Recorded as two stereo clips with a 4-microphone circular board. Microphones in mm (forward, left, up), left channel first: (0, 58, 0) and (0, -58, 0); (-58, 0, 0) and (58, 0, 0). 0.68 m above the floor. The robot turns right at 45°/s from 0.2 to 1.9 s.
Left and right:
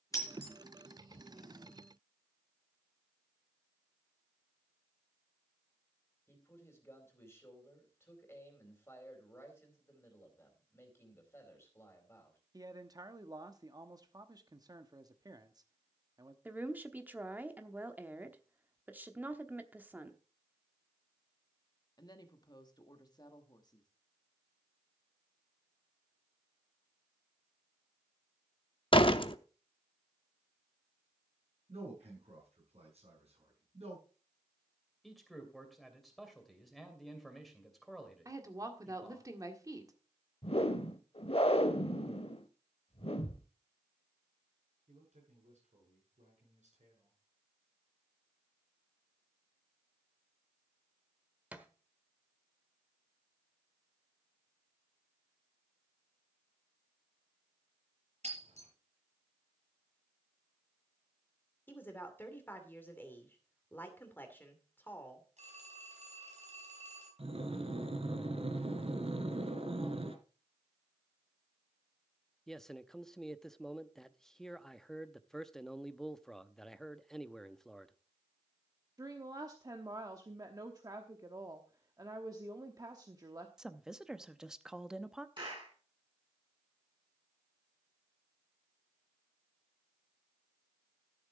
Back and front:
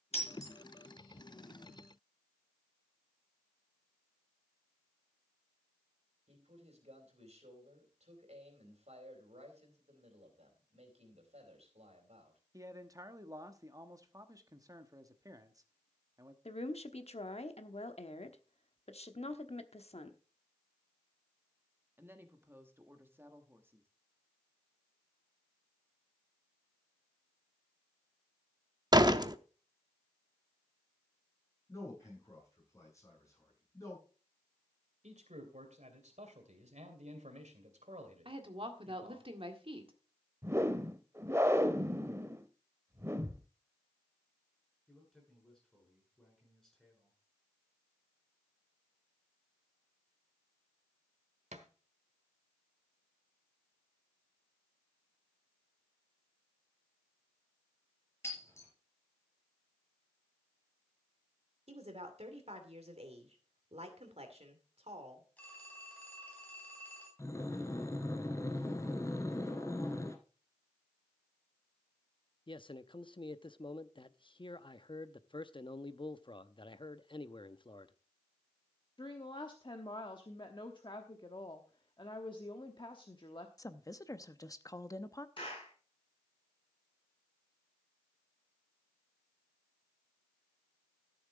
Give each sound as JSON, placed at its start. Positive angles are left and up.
{"t": 0.1, "sound": "breaking glass", "azimuth_deg": 150, "distance_m": 4.0}
{"t": 6.3, "sound": "a man speaking", "azimuth_deg": 20, "distance_m": 4.0}
{"t": 12.5, "sound": "a man speaking", "azimuth_deg": -50, "distance_m": 1.1}
{"t": 16.4, "sound": "a woman speaking", "azimuth_deg": -165, "distance_m": 1.1}
{"t": 22.0, "sound": "a woman speaking", "azimuth_deg": 60, "distance_m": 1.4}
{"t": 28.9, "sound": "a door slam", "azimuth_deg": 50, "distance_m": 0.7}
{"t": 31.7, "sound": "a man speaking", "azimuth_deg": -115, "distance_m": 6.5}
{"t": 35.0, "sound": "a man speaking", "azimuth_deg": 0, "distance_m": 2.5}
{"t": 38.2, "sound": "a woman speaking", "azimuth_deg": -35, "distance_m": 1.8}
{"t": 40.4, "sound": "a whoosh", "azimuth_deg": 65, "distance_m": 0.7}
{"t": 44.9, "sound": "a man speaking", "azimuth_deg": -95, "distance_m": 7.5}
{"t": 51.5, "sound": "a thud", "azimuth_deg": -10, "distance_m": 1.2}
{"t": 58.2, "sound": "breaking glass", "azimuth_deg": -110, "distance_m": 6.0}
{"t": 61.7, "sound": "a woman speaking", "azimuth_deg": 20, "distance_m": 2.5}
{"t": 65.4, "sound": "a phone ringing", "azimuth_deg": -100, "distance_m": 4.0}
{"t": 67.2, "sound": "breathing", "azimuth_deg": -115, "distance_m": 1.4}
{"t": 72.5, "sound": "a man speaking", "azimuth_deg": 175, "distance_m": 0.7}
{"t": 79.0, "sound": "a woman speaking", "azimuth_deg": -140, "distance_m": 1.0}
{"t": 83.6, "sound": "a woman speaking", "azimuth_deg": -170, "distance_m": 0.7}
{"t": 85.4, "sound": "a clap", "azimuth_deg": -135, "distance_m": 6.5}